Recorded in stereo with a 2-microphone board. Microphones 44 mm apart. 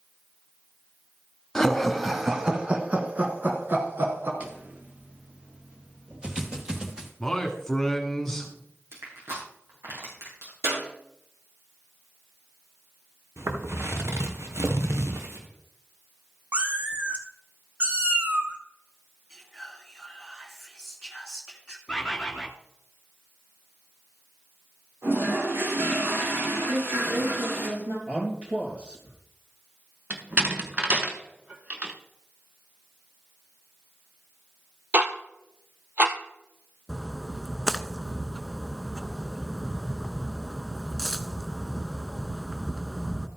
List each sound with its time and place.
1.6 s laughter: 10° left (ahead or behind), 1.4 m; by 4.3 s 55° right (ahead or behind), 2 m
4.4 s footsteps: 30° right (ahead or behind), 1.3 m; by 7.1 s 15° right (ahead or behind), 2.5 m
7.2 s a man speaking: 15° left (ahead or behind), 1.4 m
8.9 s crushing: 70° right (ahead or behind), 5 m
10.6 s a clap: 75° right (ahead or behind), 5 m
13.4 s footsteps: 65° right (ahead or behind), 2 m; by 15.4 s 85° right, 2.5 m
16.5 s a cat meowing: 40° right (ahead or behind), 1.3 m
19.3 s whispering: 5° right (ahead or behind), 1.9 m
21.9 s a bird: 15° left (ahead or behind), 1.2 m
25.0 s a toilet flushing: 70° right (ahead or behind), 7 m
26.7 s a woman speaking: 60° right (ahead or behind), 6.5 m
28.1 s a man speaking: 30° right (ahead or behind), 3.5 m
30.1 s a door slam: 30° right (ahead or behind), 1.2 m
34.9 s ticking: 40° right (ahead or behind), 1.0 m
36.9 s a splash: 10° left (ahead or behind), 0.6 m